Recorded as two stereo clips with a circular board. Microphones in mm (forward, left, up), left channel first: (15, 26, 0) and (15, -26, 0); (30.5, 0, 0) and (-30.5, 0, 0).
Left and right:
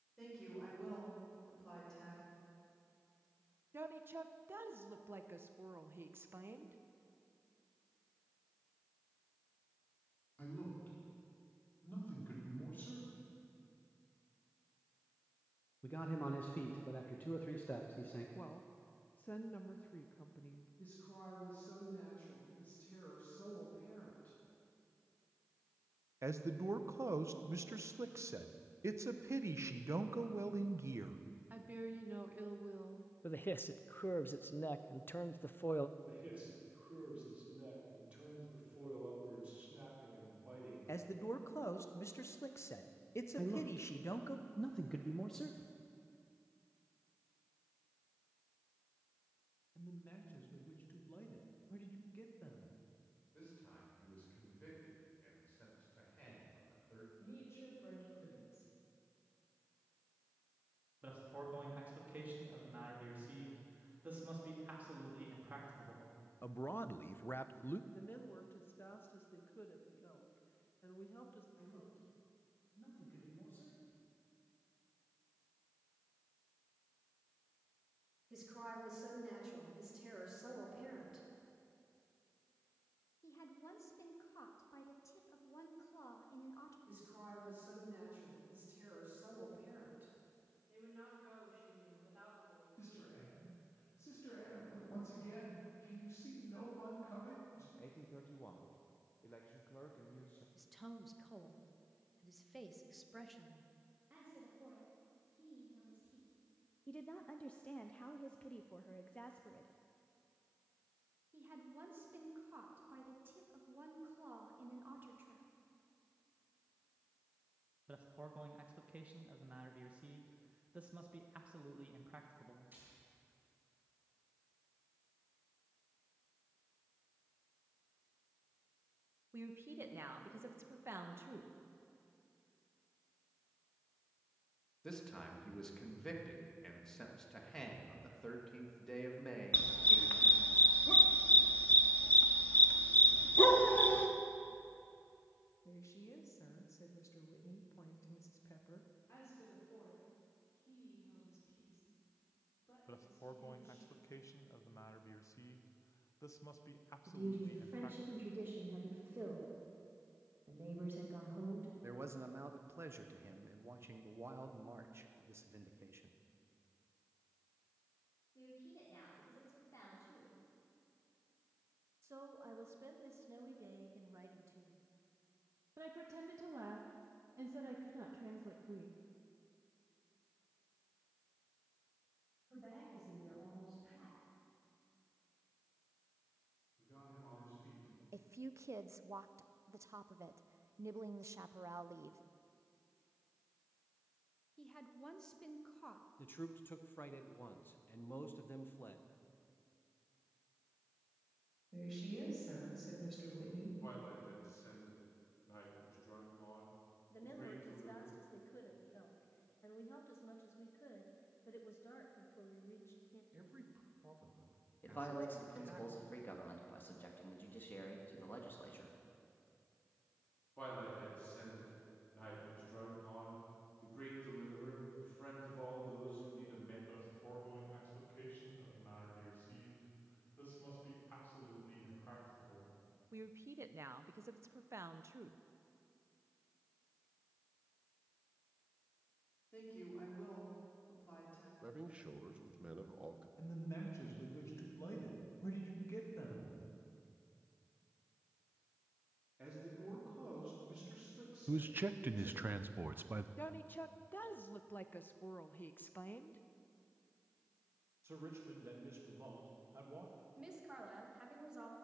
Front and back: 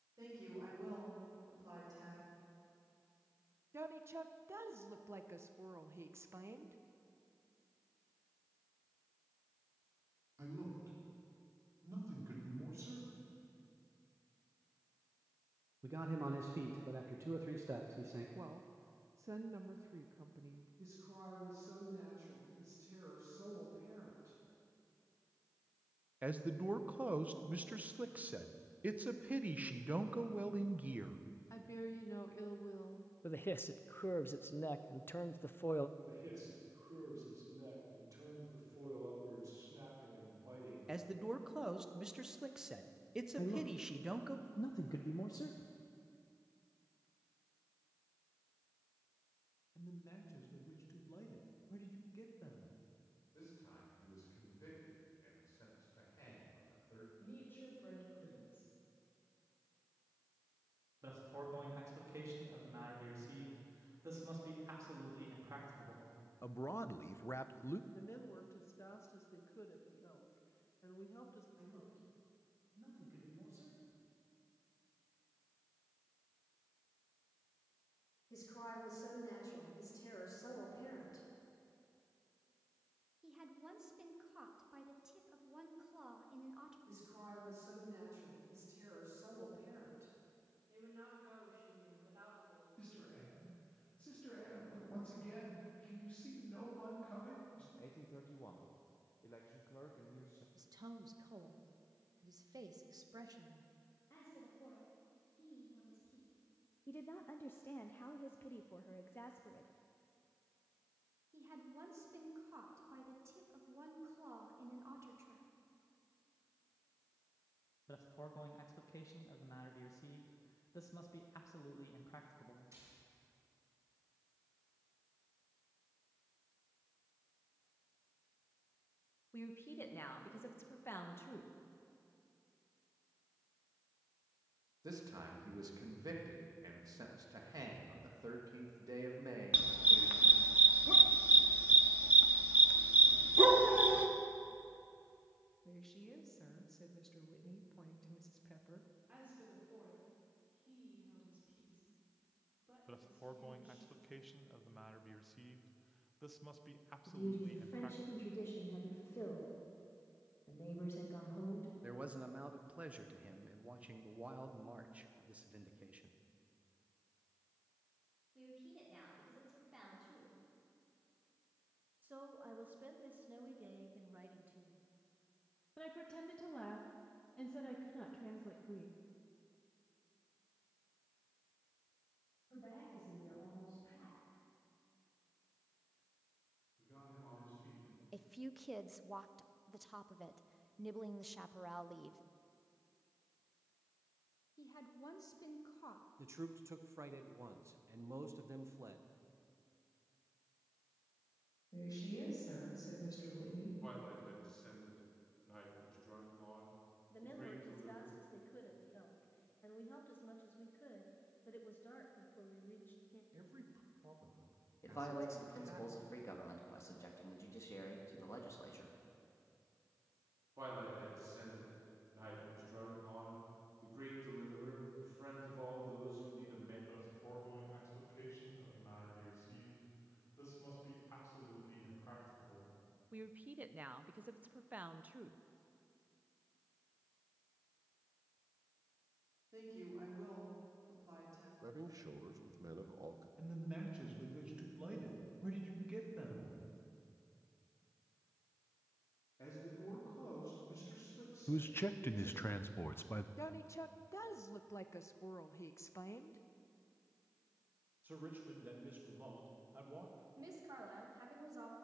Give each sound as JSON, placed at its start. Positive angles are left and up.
{"t": 0.2, "sound": "a woman speaking", "azimuth_deg": 175, "distance_m": 6.0}
{"t": 3.7, "sound": "a woman speaking", "azimuth_deg": -135, "distance_m": 0.8}
{"t": 10.4, "sound": "a man speaking", "azimuth_deg": 145, "distance_m": 3.5}
{"t": 15.8, "sound": "a man speaking", "azimuth_deg": 140, "distance_m": 0.8}
{"t": 18.4, "sound": "a woman speaking", "azimuth_deg": 145, "distance_m": 0.5}
{"t": 20.8, "sound": "a woman speaking", "azimuth_deg": 145, "distance_m": 2.0}
{"t": 26.2, "sound": "a man speaking", "azimuth_deg": -115, "distance_m": 0.7}
{"t": 31.5, "sound": "a woman speaking", "azimuth_deg": -35, "distance_m": 1.2}
{"t": 33.2, "sound": "a man speaking", "azimuth_deg": 45, "distance_m": 0.5}
{"t": 36.0, "sound": "a man speaking", "azimuth_deg": -155, "distance_m": 4.0}
{"t": 40.9, "sound": "a man speaking", "azimuth_deg": 100, "distance_m": 0.7}
{"t": 43.4, "sound": "a man speaking", "azimuth_deg": 10, "distance_m": 0.6}
{"t": 49.8, "sound": "a man speaking", "azimuth_deg": 35, "distance_m": 1.5}
{"t": 53.3, "sound": "a man speaking", "azimuth_deg": 25, "distance_m": 5.5}
{"t": 57.2, "sound": "a woman speaking", "azimuth_deg": 60, "distance_m": 5.5}
{"t": 61.0, "sound": "a man speaking", "azimuth_deg": -145, "distance_m": 3.0}
{"t": 66.4, "sound": "a man speaking", "azimuth_deg": 45, "distance_m": 0.5}
{"t": 67.9, "sound": "a woman speaking", "azimuth_deg": 45, "distance_m": 1.3}
{"t": 71.6, "sound": "a man speaking", "azimuth_deg": 140, "distance_m": 6.5}
{"t": 78.3, "sound": "a woman speaking", "azimuth_deg": -5, "distance_m": 3.5}
{"t": 83.2, "sound": "a woman speaking", "azimuth_deg": 100, "distance_m": 1.4}
{"t": 86.9, "sound": "a woman speaking", "azimuth_deg": -145, "distance_m": 4.5}
{"t": 90.7, "sound": "a woman speaking", "azimuth_deg": -170, "distance_m": 4.5}
{"t": 92.8, "sound": "a man speaking", "azimuth_deg": 70, "distance_m": 3.0}
{"t": 97.8, "sound": "a man speaking", "azimuth_deg": 35, "distance_m": 0.9}
{"t": 100.5, "sound": "a woman speaking", "azimuth_deg": 180, "distance_m": 1.1}
{"t": 104.1, "sound": "a woman speaking", "azimuth_deg": -30, "distance_m": 2.5}
{"t": 106.9, "sound": "a woman speaking", "azimuth_deg": 30, "distance_m": 0.6}
{"t": 111.3, "sound": "a woman speaking", "azimuth_deg": -140, "distance_m": 1.9}
{"t": 117.9, "sound": "a man speaking", "azimuth_deg": -25, "distance_m": 0.9}
{"t": 122.7, "sound": "a splash", "azimuth_deg": -140, "distance_m": 6.0}
{"t": 129.3, "sound": "a woman speaking", "azimuth_deg": -50, "distance_m": 1.1}
{"t": 134.8, "sound": "a man speaking", "azimuth_deg": 170, "distance_m": 1.6}
{"t": 139.5, "sound": "a dog barking", "azimuth_deg": 130, "distance_m": 1.0}
{"t": 145.7, "sound": "a woman speaking", "azimuth_deg": 85, "distance_m": 1.4}
{"t": 149.1, "sound": "a woman speaking", "azimuth_deg": 115, "distance_m": 4.5}
{"t": 152.9, "sound": "a man speaking", "azimuth_deg": 90, "distance_m": 0.9}
{"t": 157.1, "sound": "a woman speaking", "azimuth_deg": -45, "distance_m": 1.6}
{"t": 161.8, "sound": "a man speaking", "azimuth_deg": -115, "distance_m": 0.9}
{"t": 168.3, "sound": "a woman speaking", "azimuth_deg": 100, "distance_m": 4.0}
{"t": 172.0, "sound": "a woman speaking", "azimuth_deg": -120, "distance_m": 1.4}
{"t": 175.8, "sound": "a woman speaking", "azimuth_deg": -75, "distance_m": 1.0}
{"t": 182.5, "sound": "a woman speaking", "azimuth_deg": -10, "distance_m": 6.0}
{"t": 186.8, "sound": "a man speaking", "azimuth_deg": 60, "distance_m": 6.0}
{"t": 188.1, "sound": "a woman speaking", "azimuth_deg": -90, "distance_m": 0.5}
{"t": 194.6, "sound": "a woman speaking", "azimuth_deg": 15, "distance_m": 1.0}
{"t": 196.2, "sound": "a man speaking", "azimuth_deg": 140, "distance_m": 0.8}
{"t": 201.7, "sound": "a woman speaking", "azimuth_deg": 5, "distance_m": 5.5}
{"t": 203.8, "sound": "a man speaking", "azimuth_deg": 80, "distance_m": 3.0}
{"t": 207.1, "sound": "a woman speaking", "azimuth_deg": 55, "distance_m": 1.8}
{"t": 213.3, "sound": "a man speaking", "azimuth_deg": -155, "distance_m": 1.5}
{"t": 214.8, "sound": "a man speaking", "azimuth_deg": 40, "distance_m": 1.5}
{"t": 220.6, "sound": "a man speaking", "azimuth_deg": 150, "distance_m": 3.5}
{"t": 226.9, "sound": "a man speaking", "azimuth_deg": 35, "distance_m": 4.5}
{"t": 233.1, "sound": "a woman speaking", "azimuth_deg": -115, "distance_m": 0.6}
{"t": 239.5, "sound": "a woman speaking", "azimuth_deg": 145, "distance_m": 3.5}
{"t": 241.6, "sound": "a man speaking", "azimuth_deg": -160, "distance_m": 1.0}
{"t": 243.4, "sound": "a man speaking", "azimuth_deg": 105, "distance_m": 2.5}
{"t": 249.4, "sound": "a man speaking", "azimuth_deg": -10, "distance_m": 3.0}
{"t": 251.5, "sound": "a man speaking", "azimuth_deg": -45, "distance_m": 0.6}
{"t": 253.4, "sound": "a woman speaking", "azimuth_deg": 35, "distance_m": 0.6}
{"t": 258.0, "sound": "a man speaking", "azimuth_deg": -120, "distance_m": 2.0}
{"t": 260.4, "sound": "a woman speaking", "azimuth_deg": -165, "distance_m": 2.0}